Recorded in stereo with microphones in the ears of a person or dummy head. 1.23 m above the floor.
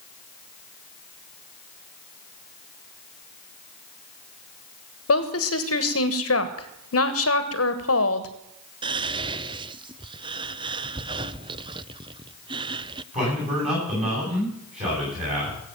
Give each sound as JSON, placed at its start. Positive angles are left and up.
{"t": 5.1, "sound": "a woman speaking", "side_deg": 75, "distance_m": 1.4}
{"t": 8.8, "sound": "whispering", "side_deg": -20, "distance_m": 0.6}
{"t": 13.1, "sound": "a man speaking", "side_deg": -30, "distance_m": 9.5}